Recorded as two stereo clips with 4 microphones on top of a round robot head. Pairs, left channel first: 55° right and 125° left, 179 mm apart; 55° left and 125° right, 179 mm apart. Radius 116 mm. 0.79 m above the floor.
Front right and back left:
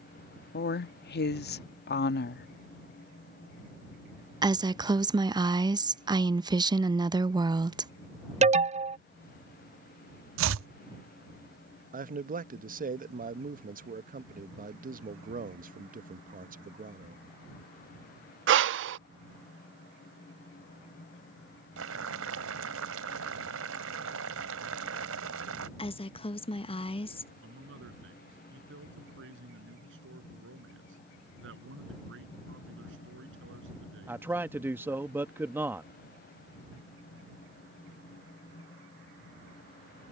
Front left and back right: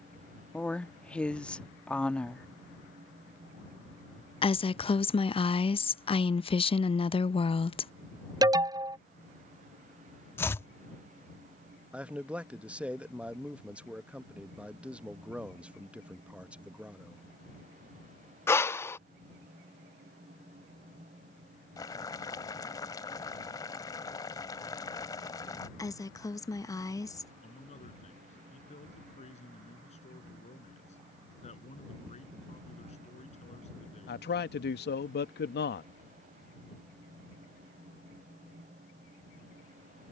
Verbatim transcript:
for his honor. As I close my eyes, I envision another world. I have neglected to say that my movements were accompanied by dismal groans from different parts of the grotto. As I close my eyes, and one other thing, he felt the phrase in the new historical romance that one of the great popular storytellers of the day. I tried to do so, but could not.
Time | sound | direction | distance
0.5 | a woman speaking | 30° right | ?
4.4 | a woman speaking | 80° left | ?
8.4 | an alarm | 170° left | ?
10.4 | chopping | 135° left | ?
11.9 | a man speaking | 155° left | ?
18.5 | breathing | 130° left | ?
21.8 | boiling | 125° left | ?
25.8 | a woman speaking | 10° right | ?
27.4 | a man speaking | 110° left | ?
34.1 | a man speaking | 45° left | ?